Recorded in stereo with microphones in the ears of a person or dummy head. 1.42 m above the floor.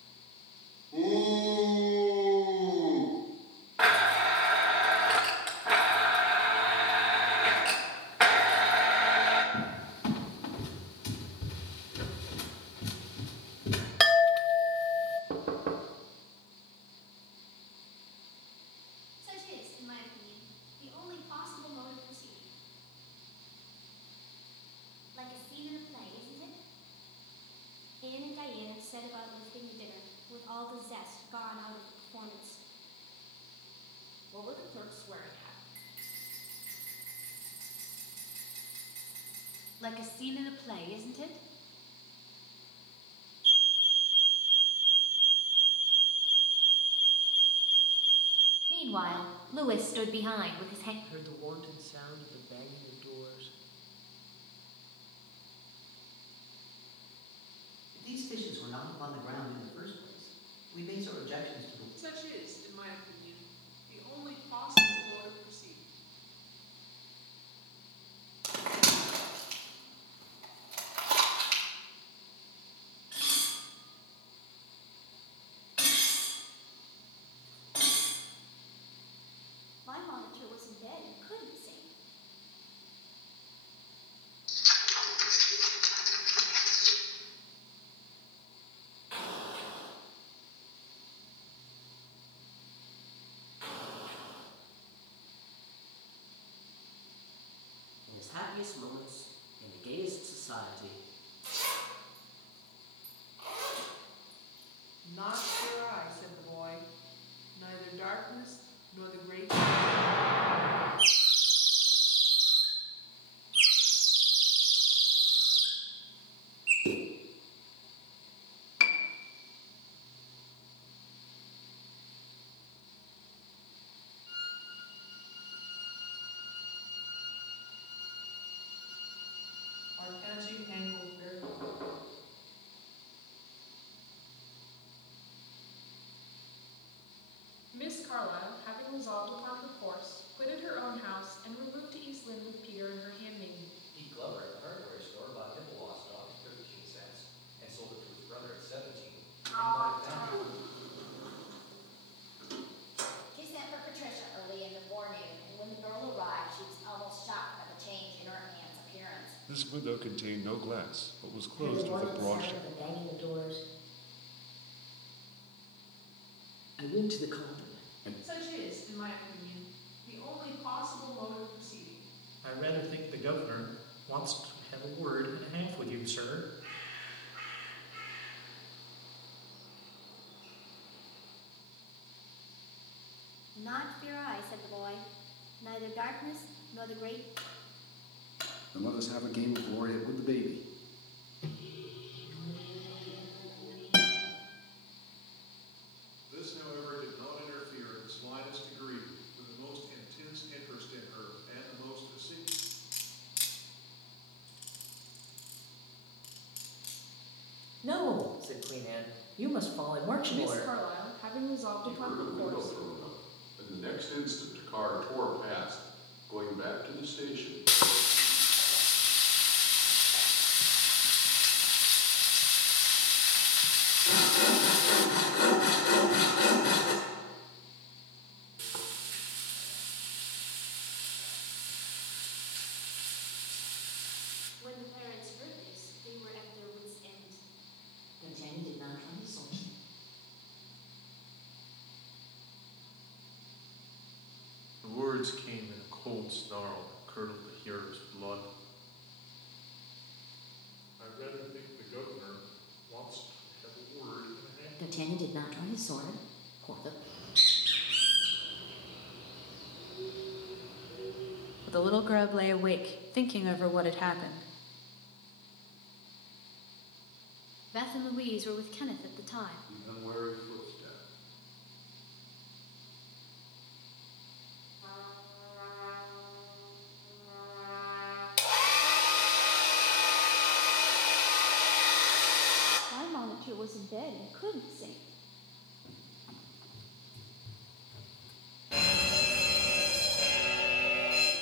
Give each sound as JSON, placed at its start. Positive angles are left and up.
{"t": 0.9, "sound": "a shout", "side_deg": 10, "distance_m": 4.0}
{"t": 3.8, "sound": "a blender", "side_deg": 0, "distance_m": 0.9}
{"t": 9.5, "sound": "a cupboard door", "side_deg": 65, "distance_m": 1.4}
{"t": 14.0, "sound": "a chime", "side_deg": 5, "distance_m": 0.6}
{"t": 15.3, "sound": "knocking", "side_deg": -45, "distance_m": 0.9}
{"t": 19.2, "sound": "a woman speaking", "side_deg": -30, "distance_m": 3.5}
{"t": 25.1, "sound": "a woman speaking", "side_deg": -25, "distance_m": 3.0}
{"t": 28.0, "sound": "a woman speaking", "side_deg": -30, "distance_m": 1.3}
{"t": 34.3, "sound": "a woman speaking", "side_deg": -30, "distance_m": 2.0}
{"t": 35.8, "sound": "cutlery clinking", "side_deg": -35, "distance_m": 2.5}
{"t": 39.8, "sound": "a woman speaking", "side_deg": 40, "distance_m": 1.9}
{"t": 43.4, "sound": "a fire alarm", "side_deg": -60, "distance_m": 3.0}
{"t": 48.7, "sound": "a woman speaking", "side_deg": -10, "distance_m": 1.2}
{"t": 51.0, "sound": "a woman speaking", "side_deg": -70, "distance_m": 0.9}
{"t": 58.0, "sound": "a man speaking", "side_deg": 25, "distance_m": 4.0}
{"t": 62.0, "sound": "a woman speaking", "side_deg": -50, "distance_m": 2.5}
{"t": 64.8, "sound": "a guitar", "side_deg": 0, "distance_m": 0.7}
{"t": 68.4, "sound": "a bell", "side_deg": -45, "distance_m": 1.6}
{"t": 73.1, "sound": "dishes clattering", "side_deg": 10, "distance_m": 4.0}
{"t": 79.8, "sound": "a woman speaking", "side_deg": 20, "distance_m": 2.5}
{"t": 84.5, "sound": "scissors", "side_deg": 65, "distance_m": 1.3}
{"t": 89.1, "sound": "an explosion", "side_deg": -10, "distance_m": 2.0}
{"t": 93.6, "sound": "an explosion", "side_deg": -15, "distance_m": 2.0}
{"t": 98.1, "sound": "a man speaking", "side_deg": -90, "distance_m": 1.8}
{"t": 101.4, "sound": "a zipper", "side_deg": -30, "distance_m": 3.5}
{"t": 105.0, "sound": "a woman speaking", "side_deg": 55, "distance_m": 1.6}
{"t": 109.5, "sound": "an explosion", "side_deg": 30, "distance_m": 4.5}
{"t": 111.0, "sound": "a bird", "side_deg": -85, "distance_m": 1.9}
{"t": 116.8, "sound": "a zipper", "side_deg": -70, "distance_m": 1.1}
{"t": 118.8, "sound": "a piano", "side_deg": 75, "distance_m": 0.8}
{"t": 124.3, "sound": "a violin", "side_deg": 10, "distance_m": 4.5}
{"t": 130.0, "sound": "a woman speaking", "side_deg": 35, "distance_m": 5.0}
{"t": 131.4, "sound": "knocking", "side_deg": -5, "distance_m": 5.0}
{"t": 137.7, "sound": "a woman speaking", "side_deg": 55, "distance_m": 1.7}
{"t": 143.9, "sound": "a man speaking", "side_deg": 15, "distance_m": 4.5}
{"t": 149.4, "sound": "a sliding door", "side_deg": -65, "distance_m": 0.6}
{"t": 153.3, "sound": "a woman speaking", "side_deg": 30, "distance_m": 2.5}
{"t": 159.5, "sound": "a man speaking", "side_deg": -45, "distance_m": 0.7}
{"t": 161.6, "sound": "a woman speaking", "side_deg": 40, "distance_m": 4.5}
{"t": 166.8, "sound": "a man speaking", "side_deg": 65, "distance_m": 1.1}
{"t": 168.2, "sound": "a woman speaking", "side_deg": 20, "distance_m": 5.0}
{"t": 172.4, "sound": "a man speaking", "side_deg": -75, "distance_m": 1.9}
{"t": 176.6, "sound": "a bird", "side_deg": -50, "distance_m": 3.0}
{"t": 183.6, "sound": "a woman speaking", "side_deg": 55, "distance_m": 1.6}
{"t": 187.4, "sound": "a clunk", "side_deg": 50, "distance_m": 2.0}
{"t": 188.7, "sound": "a man speaking", "side_deg": 75, "distance_m": 1.1}
{"t": 191.4, "sound": "a microwave", "side_deg": 45, "distance_m": 0.7}
{"t": 193.9, "sound": "a guitar", "side_deg": 20, "distance_m": 1.0}
{"t": 196.3, "sound": "a man speaking", "side_deg": -45, "distance_m": 3.0}
{"t": 202.5, "sound": "cutlery clinking", "side_deg": 45, "distance_m": 0.9}
{"t": 207.8, "sound": "a man speaking", "side_deg": -20, "distance_m": 1.6}
{"t": 210.3, "sound": "a woman speaking", "side_deg": -55, "distance_m": 0.8}
{"t": 211.8, "sound": "a man speaking", "side_deg": -10, "distance_m": 4.5}
{"t": 217.7, "sound": "frying", "side_deg": 65, "distance_m": 0.8}
{"t": 224.1, "sound": "sawing", "side_deg": 50, "distance_m": 1.7}
{"t": 228.6, "sound": "frying", "side_deg": -55, "distance_m": 1.1}
{"t": 234.6, "sound": "a woman speaking", "side_deg": 35, "distance_m": 3.5}
{"t": 238.2, "sound": "a woman speaking", "side_deg": 20, "distance_m": 4.0}
{"t": 239.5, "sound": "a snare drum", "side_deg": 60, "distance_m": 1.7}
{"t": 244.8, "sound": "a man speaking", "side_deg": -15, "distance_m": 1.5}
{"t": 251.0, "sound": "a man speaking", "side_deg": 25, "distance_m": 5.0}
{"t": 254.8, "sound": "a woman speaking", "side_deg": 45, "distance_m": 0.9}
{"t": 257.0, "sound": "a bird", "side_deg": -25, "distance_m": 4.0}
{"t": 261.7, "sound": "a woman speaking", "side_deg": 65, "distance_m": 0.6}
{"t": 267.7, "sound": "a woman speaking", "side_deg": 50, "distance_m": 0.9}
{"t": 269.7, "sound": "a man speaking", "side_deg": -30, "distance_m": 2.5}
{"t": 274.8, "sound": "a trumpet", "side_deg": 20, "distance_m": 4.5}
{"t": 278.4, "sound": "a hair dryer", "side_deg": 50, "distance_m": 1.0}
{"t": 282.9, "sound": "a woman speaking", "side_deg": -10, "distance_m": 0.5}
{"t": 285.9, "sound": "a cupboard door", "side_deg": 60, "distance_m": 1.9}
{"t": 288.7, "sound": "a fire alarm", "side_deg": 0, "distance_m": 5.0}